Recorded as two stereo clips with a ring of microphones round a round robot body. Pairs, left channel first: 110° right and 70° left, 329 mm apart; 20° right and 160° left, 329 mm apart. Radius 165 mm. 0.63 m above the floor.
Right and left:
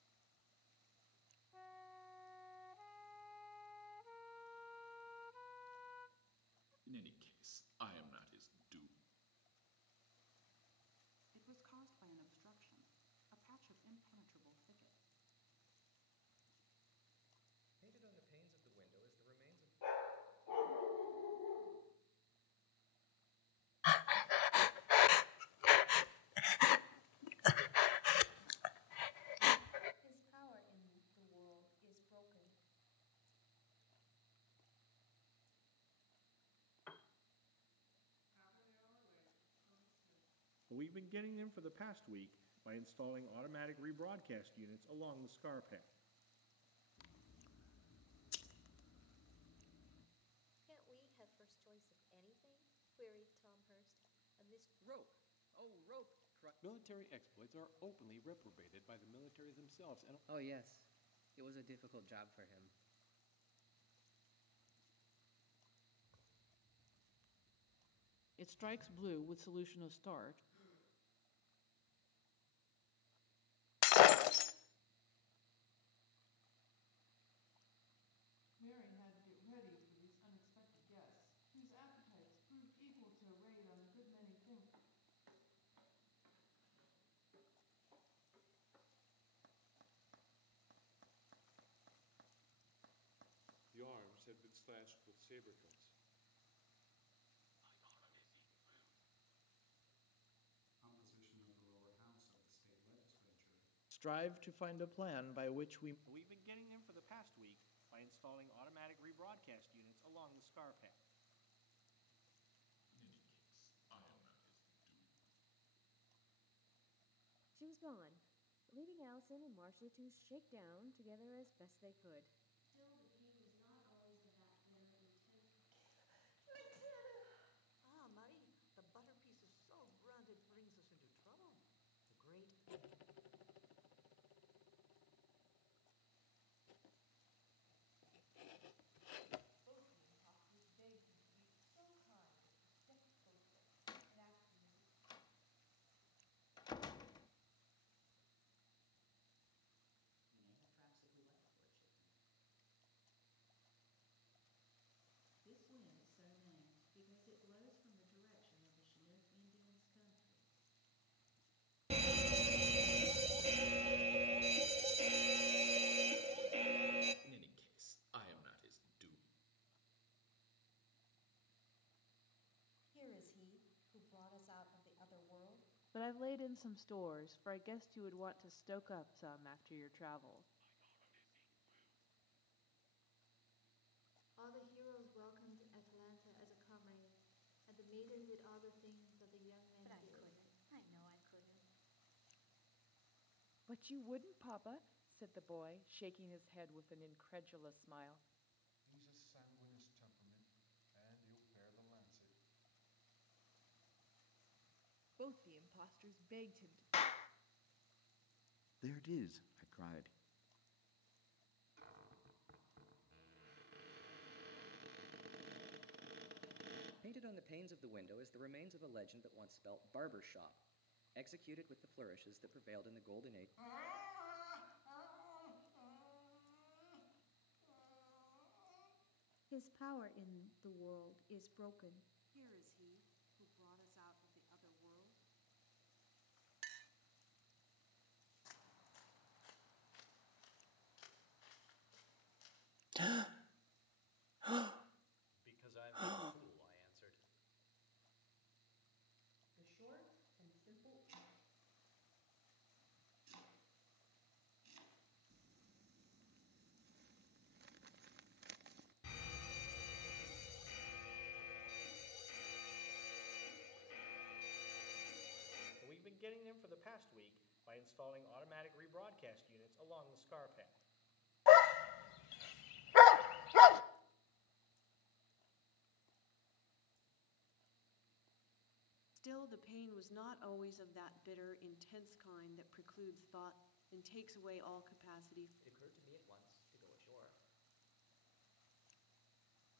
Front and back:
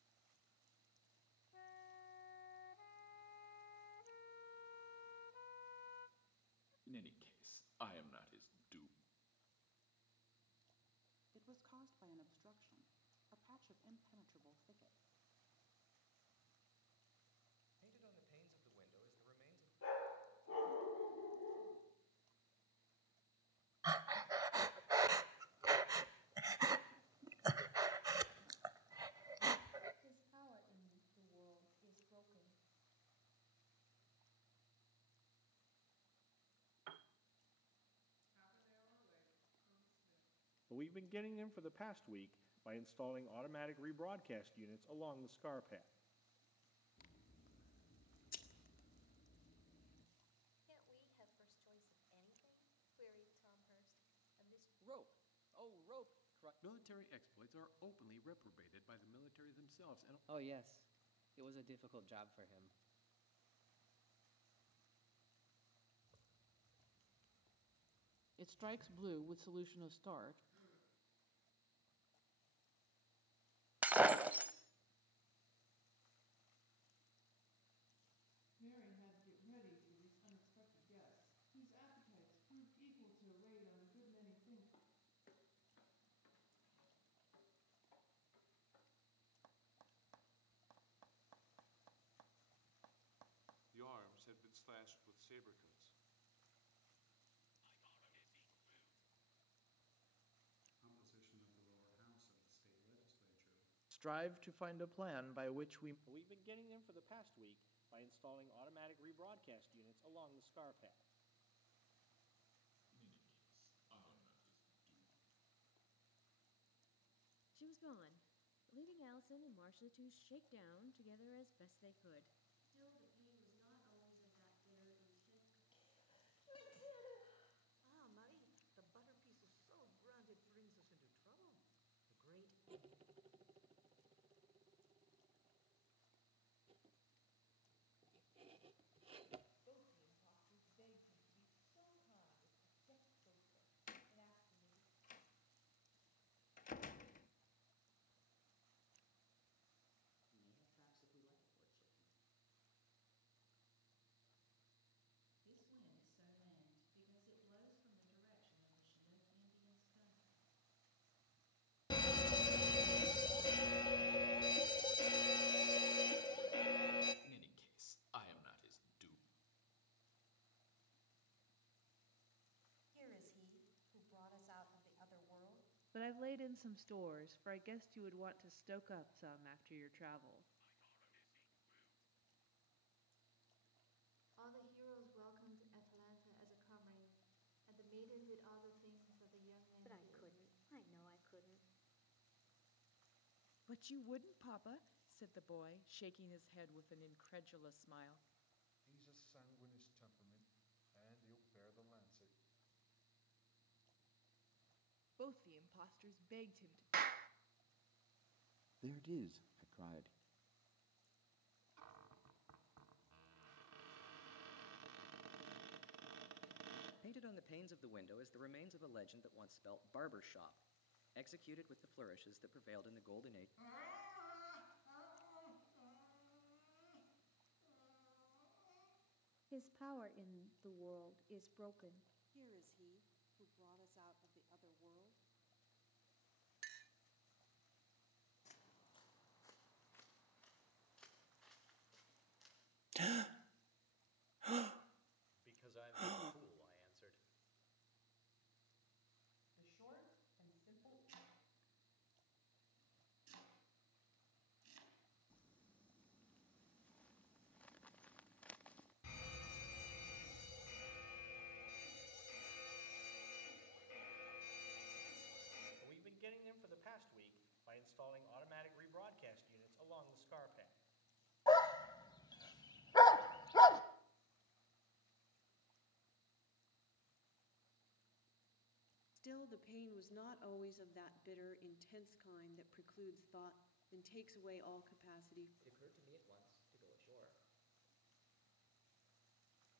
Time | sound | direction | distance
1.5 | a flute | 20° right | 0.6 m
6.9 | a man speaking | 60° left | 1.4 m
11.3 | a woman speaking | 85° left | 1.7 m
17.8 | a man speaking | 125° left | 3 m
19.8 | a dog barking | 75° right | 4.5 m
23.8 | breathing | 125° right | 0.6 m
30.0 | a woman speaking | 125° right | 3.5 m
36.9 | a piano | 160° left | 0.8 m
38.3 | a woman speaking | 110° left | 9 m
40.7 | a man speaking | 65° left | 0.6 m
47.0 | scissors | 80° right | 1.6 m
50.7 | a woman speaking | 20° right | 2 m
54.8 | a man speaking | 95° left | 0.8 m
56.6 | a man speaking | 50° right | 1.1 m
60.3 | a man speaking | 100° left | 0.7 m
66.0 | a zipper | 85° left | 3 m
68.4 | a woman speaking | 145° right | 0.7 m
70.5 | a gasp | 150° right | 8 m
73.8 | breaking glass | 115° right | 0.9 m
78.6 | a woman speaking | 90° right | 4.5 m
84.7 | footsteps | 50° left | 4.5 m
89.4 | tapping | 125° left | 1.1 m
93.7 | a man speaking | 130° left | 1.7 m
97.6 | whispering | 10° left | 1.1 m
100.8 | a man speaking | 100° left | 6.5 m
103.9 | a man speaking | 120° right | 0.6 m
106.1 | a man speaking | 85° left | 0.9 m
112.9 | a man speaking | 130° right | 7.5 m
117.5 | a woman speaking | 10° right | 0.8 m
122.7 | a woman speaking | 105° left | 9.5 m
125.7 | a sneeze | 55° left | 3 m
127.8 | a woman speaking | 150° right | 2.0 m
132.7 | cutlery clinking | 130° right | 0.7 m
139.7 | a woman speaking | 45° left | 4 m
143.9 | a door slam | 50° right | 0.7 m
150.3 | a man speaking | 55° left | 7 m
155.4 | a woman speaking | 160° left | 6.5 m
161.9 | a fire alarm | 30° left | 1.5 m
167.2 | a man speaking | 10° left | 1.6 m
172.9 | a woman speaking | 175° left | 3.5 m
175.9 | a woman speaking | straight behind | 0.7 m
180.6 | whispering | 20° left | 0.7 m
184.4 | a woman speaking | 160° right | 2.5 m
189.8 | a woman speaking | 60° left | 2.5 m
193.7 | a woman speaking | 15° right | 0.6 m
198.9 | a man speaking | 65° left | 3 m
205.2 | a woman speaking | 115° left | 0.8 m
206.9 | a clap | 165° right | 0.6 m
208.8 | a man speaking | 135° right | 0.6 m
211.8 | a cupboard door | 125° left | 1.9 m
217.0 | a man speaking | 15° left | 0.8 m
223.6 | crying | 80° right | 5 m
229.5 | a woman speaking | 115° right | 0.9 m
232.3 | a woman speaking | 90° left | 1.6 m
236.6 | a clink | 95° left | 0.6 m
238.4 | footsteps | 90° right | 2 m
242.9 | a gasp | 120° left | 0.9 m
245.3 | a man speaking | 115° right | 3 m
249.6 | a woman speaking | 10° left | 4 m
251.1 | chopping | 110° left | 4 m
255.3 | crumpling | 60° left | 0.5 m
259.0 | a fire alarm | 65° right | 7.5 m
265.8 | a man speaking | 155° left | 2.5 m
271.5 | a dog barking | 100° right | 0.7 m
279.2 | a woman speaking | 80° right | 1.5 m
285.6 | a man speaking | 140° right | 2 m